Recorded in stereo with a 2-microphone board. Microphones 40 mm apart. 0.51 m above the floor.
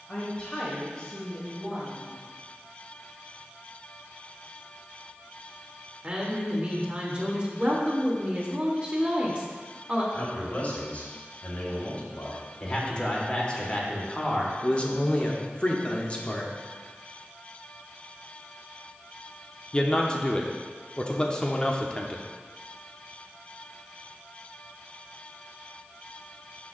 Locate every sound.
0.1 s a woman speaking: 30° left (ahead or behind), 1.9 m; by 2.2 s 20° left (ahead or behind), 3 m
6.0 s a woman speaking: 25° right (ahead or behind), 1.7 m
10.1 s a man speaking: 45° left (ahead or behind), 2.5 m
12.6 s a man speaking: 30° left (ahead or behind), 1.7 m
14.6 s a man speaking: 35° left (ahead or behind), 1.1 m
19.7 s a man speaking: 25° left (ahead or behind), 0.7 m